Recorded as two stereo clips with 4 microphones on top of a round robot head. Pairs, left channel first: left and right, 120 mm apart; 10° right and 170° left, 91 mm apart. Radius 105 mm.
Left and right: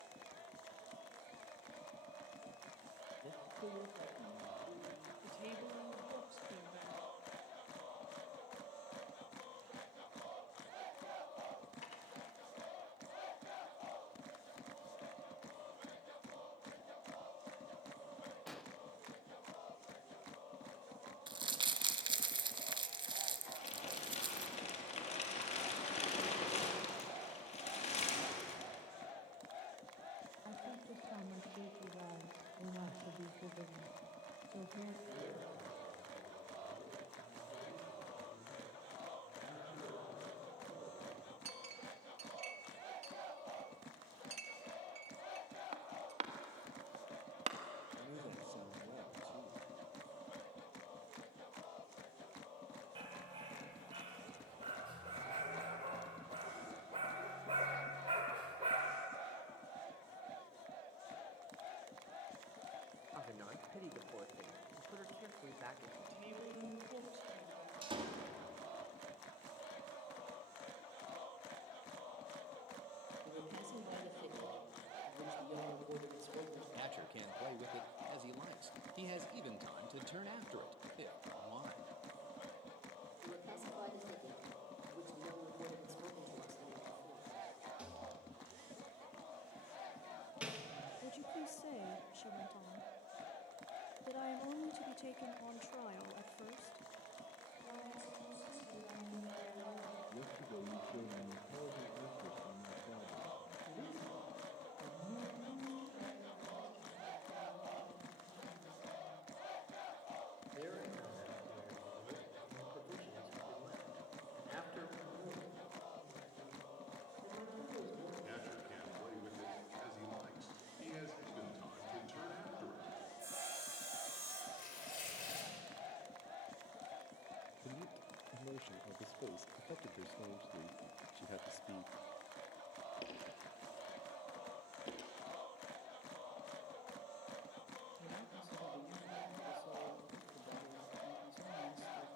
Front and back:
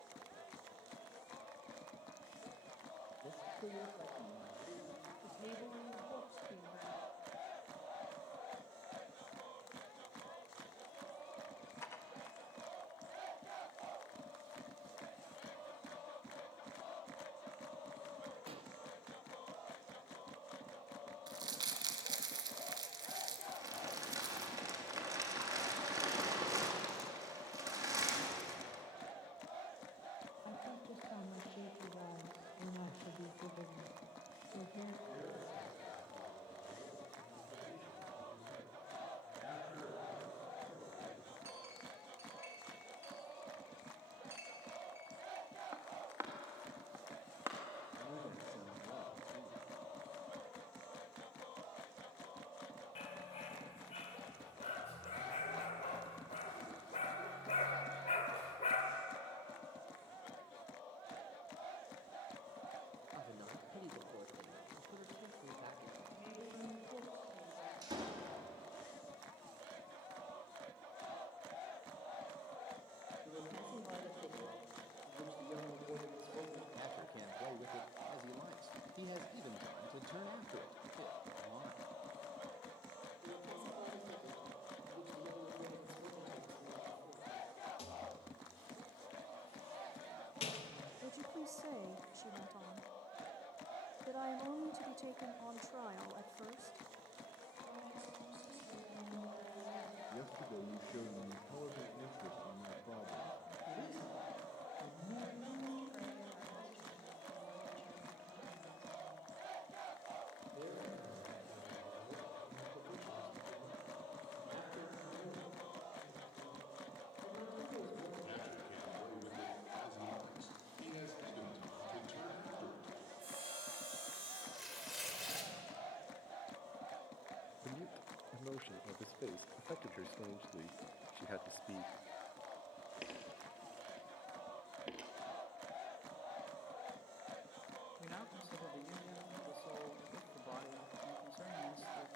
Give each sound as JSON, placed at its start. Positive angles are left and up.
{"t": 3.2, "sound": "a man speaking", "azimuth_deg": -55, "distance_m": 1.1}
{"t": 5.2, "sound": "a woman speaking", "azimuth_deg": -80, "distance_m": 1.3}
{"t": 11.8, "sound": "dishes clattering", "azimuth_deg": 50, "distance_m": 1.5}
{"t": 18.5, "sound": "an explosion", "azimuth_deg": 180, "distance_m": 1.0}
{"t": 21.3, "sound": "crumpling", "azimuth_deg": -140, "distance_m": 1.1}
{"t": 23.6, "sound": "crumpling", "azimuth_deg": 120, "distance_m": 3.5}
{"t": 30.4, "sound": "a woman speaking", "azimuth_deg": -35, "distance_m": 1.5}
{"t": 35.0, "sound": "a man speaking", "azimuth_deg": 85, "distance_m": 9.5}
{"t": 41.5, "sound": "a clink", "azimuth_deg": -120, "distance_m": 1.6}
{"t": 48.0, "sound": "a man speaking", "azimuth_deg": -125, "distance_m": 2.5}
{"t": 53.0, "sound": "a dog barking", "azimuth_deg": -35, "distance_m": 1.8}
{"t": 63.1, "sound": "a man speaking", "azimuth_deg": -160, "distance_m": 1.5}
{"t": 66.0, "sound": "a woman speaking", "azimuth_deg": -120, "distance_m": 3.0}
{"t": 67.8, "sound": "a door slam", "azimuth_deg": -135, "distance_m": 3.0}
{"t": 73.2, "sound": "a woman speaking", "azimuth_deg": -110, "distance_m": 3.0}
{"t": 76.8, "sound": "a man speaking", "azimuth_deg": -135, "distance_m": 0.7}
{"t": 83.2, "sound": "a woman speaking", "azimuth_deg": -155, "distance_m": 3.0}
{"t": 87.8, "sound": "a rattle", "azimuth_deg": -10, "distance_m": 1.5}
{"t": 91.0, "sound": "a woman speaking", "azimuth_deg": 120, "distance_m": 0.5}
{"t": 97.6, "sound": "a woman speaking", "azimuth_deg": 160, "distance_m": 7.0}
{"t": 100.1, "sound": "a man speaking", "azimuth_deg": 40, "distance_m": 1.3}
{"t": 103.7, "sound": "a man speaking", "azimuth_deg": 20, "distance_m": 2.5}
{"t": 105.4, "sound": "a woman speaking", "azimuth_deg": 70, "distance_m": 6.5}
{"t": 110.5, "sound": "a man speaking", "azimuth_deg": -170, "distance_m": 3.5}
{"t": 115.0, "sound": "a woman speaking", "azimuth_deg": -40, "distance_m": 5.0}
{"t": 118.2, "sound": "a man speaking", "azimuth_deg": 0, "distance_m": 3.5}
{"t": 123.2, "sound": "sawing", "azimuth_deg": -155, "distance_m": 8.0}
{"t": 124.5, "sound": "tearing paper", "azimuth_deg": 85, "distance_m": 5.0}
{"t": 127.6, "sound": "a man speaking", "azimuth_deg": 65, "distance_m": 0.7}
{"t": 133.0, "sound": "a dropped coin", "azimuth_deg": 105, "distance_m": 1.5}
{"t": 138.0, "sound": "a man speaking", "azimuth_deg": 65, "distance_m": 1.6}